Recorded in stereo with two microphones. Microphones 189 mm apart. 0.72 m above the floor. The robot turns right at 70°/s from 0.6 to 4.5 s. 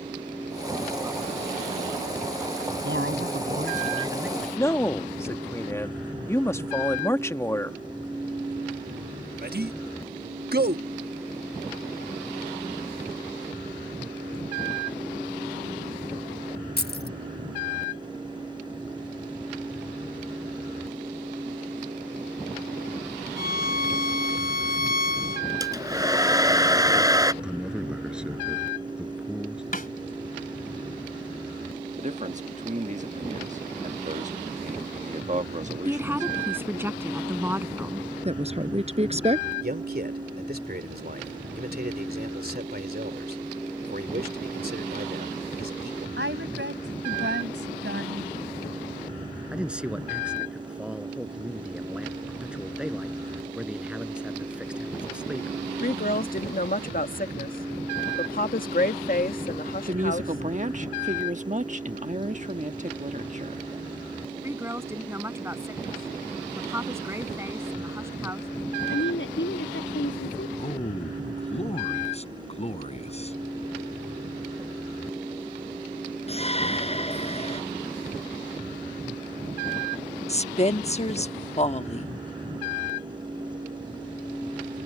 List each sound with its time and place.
2.8 s a man speaking: 105° right; by 4.5 s 5° left
4.6 s a man speaking: 15° left (ahead or behind)
9.4 s a man speaking: 55° right (ahead or behind)
16.8 s keys jangling: 55° left (ahead or behind)
23.4 s a violin: 50° left (ahead or behind)
25.6 s a hair dryer: 20° right (ahead or behind)
27.4 s a man speaking: 5° right (ahead or behind)
29.7 s a snare drum: 50° left (ahead or behind)
32.0 s a man speaking: 40° right (ahead or behind)
35.9 s a woman speaking: 10° right (ahead or behind)
38.2 s a woman speaking: 35° right (ahead or behind)
39.6 s a man speaking: 55° right (ahead or behind)
46.2 s a woman speaking: 80° right
49.5 s a man speaking: 5° right (ahead or behind)
55.8 s a woman speaking: 50° left (ahead or behind)
59.9 s a woman speaking: 40° right (ahead or behind)
64.4 s a woman speaking: 15° right (ahead or behind)
68.9 s a woman speaking: 80° left
70.6 s a man speaking: 35° left (ahead or behind)
76.3 s a shout: 35° left (ahead or behind)
80.3 s a woman speaking: 35° left (ahead or behind)